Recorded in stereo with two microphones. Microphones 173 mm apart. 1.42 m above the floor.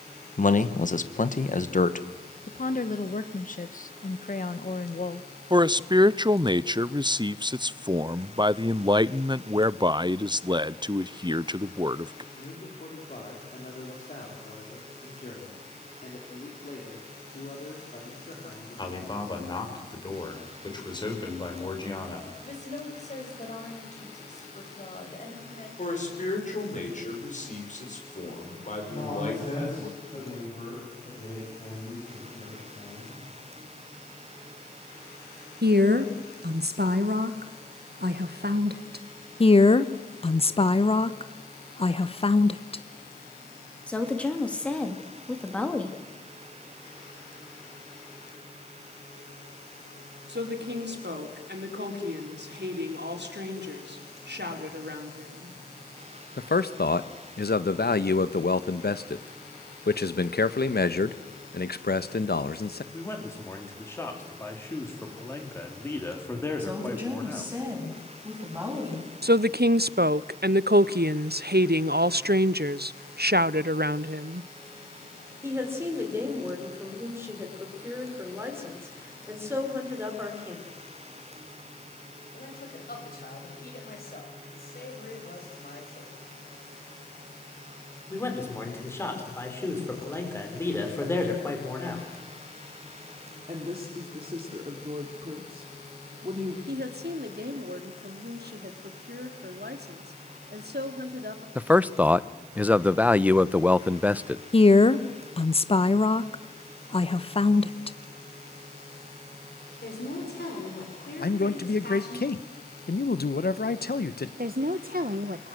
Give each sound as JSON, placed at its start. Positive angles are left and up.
{"t": 0.4, "sound": "a man speaking", "side_deg": 50, "distance_m": 1.3}
{"t": 2.5, "sound": "a woman speaking", "side_deg": 50, "distance_m": 1.3}
{"t": 5.5, "sound": "a man speaking", "side_deg": -25, "distance_m": 0.6}
{"t": 12.3, "sound": "a man speaking", "side_deg": 50, "distance_m": 4.0}
{"t": 18.8, "sound": "a man speaking", "side_deg": 25, "distance_m": 5.0}
{"t": 22.4, "sound": "a woman speaking", "side_deg": 45, "distance_m": 6.0}
{"t": 25.8, "sound": "a man speaking", "side_deg": 45, "distance_m": 6.0}
{"t": 28.9, "sound": "a man speaking", "side_deg": 40, "distance_m": 10.0}
{"t": 35.6, "sound": "a woman speaking", "side_deg": -70, "distance_m": 1.5}
{"t": 39.4, "sound": "a woman speaking", "side_deg": 35, "distance_m": 1.0}
{"t": 43.9, "sound": "a woman speaking", "side_deg": 5, "distance_m": 2.5}
{"t": 50.3, "sound": "a woman speaking", "side_deg": -85, "distance_m": 4.5}
{"t": 56.4, "sound": "a man speaking", "side_deg": 65, "distance_m": 1.1}
{"t": 62.9, "sound": "a man speaking", "side_deg": 15, "distance_m": 4.0}
{"t": 66.6, "sound": "a woman speaking", "side_deg": -10, "distance_m": 8.5}
{"t": 69.2, "sound": "a woman speaking", "side_deg": -65, "distance_m": 0.6}
{"t": 75.4, "sound": "a woman speaking", "side_deg": -15, "distance_m": 5.0}
{"t": 82.3, "sound": "a man speaking", "side_deg": 60, "distance_m": 6.5}
{"t": 88.1, "sound": "a man speaking", "side_deg": 15, "distance_m": 5.0}
{"t": 93.5, "sound": "a woman speaking", "side_deg": -35, "distance_m": 3.0}
{"t": 96.7, "sound": "a woman speaking", "side_deg": -70, "distance_m": 2.5}
{"t": 101.5, "sound": "a man speaking", "side_deg": -10, "distance_m": 0.7}
{"t": 104.5, "sound": "a woman speaking", "side_deg": 35, "distance_m": 1.0}
{"t": 109.8, "sound": "a woman speaking", "side_deg": 70, "distance_m": 6.0}
{"t": 111.2, "sound": "a man speaking", "side_deg": 65, "distance_m": 1.0}
{"t": 114.4, "sound": "a woman speaking", "side_deg": -60, "distance_m": 0.7}